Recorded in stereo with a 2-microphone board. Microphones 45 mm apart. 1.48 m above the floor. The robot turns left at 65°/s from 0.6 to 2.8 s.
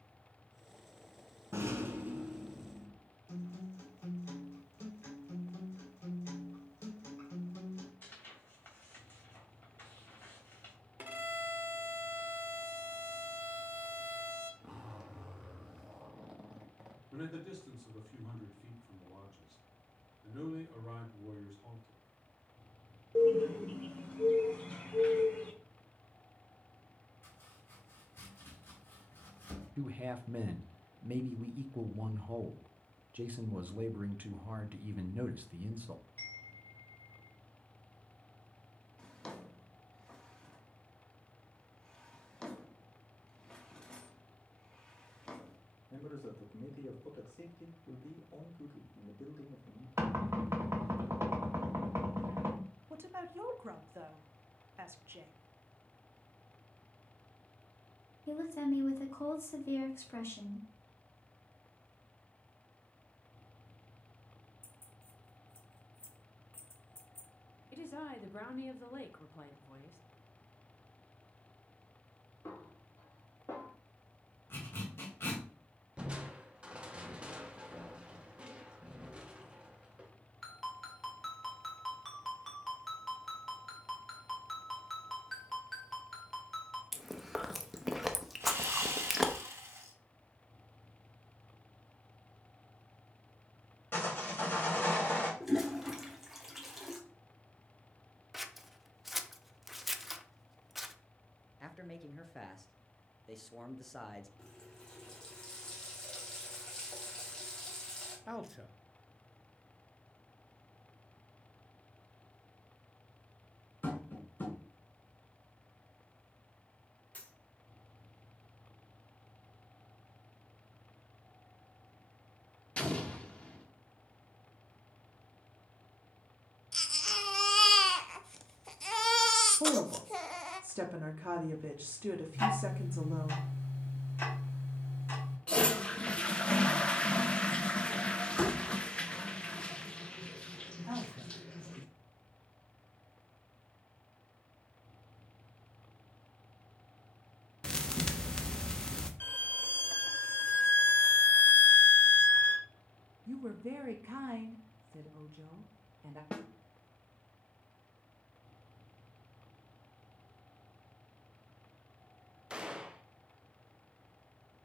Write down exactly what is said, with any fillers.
When at the distance of a few hundred feet from the lodges, the newly arrived warriors halted. You half men, maybe we equal one whole. Jason was laboring too hard to even notice the insult. Members of the Committee of Public Safety will be on duty in the building of the meeting. What about your grub, though? Asked Jay. He looked at me with a cold, severe expression. It is I, the brownie of the lake, replied the voice. After making her fast, they swarmed the sides. Alta. Horrible. Stepan Arkadievich stood a few seconds alone. You were very kind, said Ojo, and I...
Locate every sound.
1.5 s a rattle: 100° right, 1.0 m; by 3.0 s 175° left, 1.0 m
3.3 s a guitar: 70° left (ahead or behind), 3 m
8.0 s tearing paper: 45° left (ahead or behind), 3.5 m
11.0 s a violin: 45° right (ahead or behind), 0.8 m
14.6 s a zipper: 15° right (ahead or behind), 1.2 m
17.1 s a man speaking: centre (ahead or behind), 2 m
23.1 s a bird: 30° left (ahead or behind), 1.0 m
27.2 s chopping: 60° left (ahead or behind), 3 m
29.8 s a man speaking: 40° right (ahead or behind), 0.8 m
36.2 s a chime: 50° left (ahead or behind), 3.5 m
39.0 s a drawer: 20° left (ahead or behind), 1.0 m
45.9 s a man speaking: 80° left, 2.5 m
50.0 s knocking: 75° right (ahead or behind), 1.4 m
52.9 s a woman speaking: 60° right (ahead or behind), 0.7 m
58.3 s a woman speaking: 65° left (ahead or behind), 1.3 m
64.6 s keys jangling: 55° left (ahead or behind), 3.5 m
67.7 s a woman speaking: 55° left (ahead or behind), 0.8 m
72.5 s a snare drum: 75° left (ahead or behind), 2.5 m
74.5 s a zipper: 60° left (ahead or behind), 2.5 m
76.0 s crushing: 25° right (ahead or behind), 1.0 m
80.4 s a ringtone: 5° left (ahead or behind), 2 m
86.9 s chewing: centre (ahead or behind), 0.7 m
88.4 s sawing: 80° right, 1.5 m
93.9 s sawing: 50° left (ahead or behind), 3 m
95.4 s a toilet flushing: 10° right (ahead or behind), 1.4 m
98.3 s scissors: 5° right (ahead or behind), 0.5 m
101.6 s a man speaking: 5° left (ahead or behind), 0.7 m
104.4 s a running tap: 15° left (ahead or behind), 2 m
108.3 s a man speaking: 5° right (ahead or behind), 0.6 m
113.8 s tapping: 50° left (ahead or behind), 2.5 m
117.1 s a dropped coin: 35° left (ahead or behind), 2.5 m
122.8 s an explosion: 30° left (ahead or behind), 1.0 m
126.7 s a baby crying: 10° left (ahead or behind), 0.6 m
129.6 s a woman speaking: 50° right (ahead or behind), 0.8 m
132.3 s ticking: 50° left (ahead or behind), 2.0 m
135.5 s a toilet flushing: 25° left (ahead or behind), 0.5 m
140.9 s a man speaking: 60° right (ahead or behind), 1.6 m
147.6 s a thud: 20° left (ahead or behind), 0.9 m
149.2 s a violin: 50° left (ahead or behind), 0.6 m
153.3 s a woman speaking: 60° right (ahead or behind), 0.6 m
156.3 s a snare drum: 25° left (ahead or behind), 0.7 m
162.5 s a gunshot: 20° right (ahead or behind), 0.6 m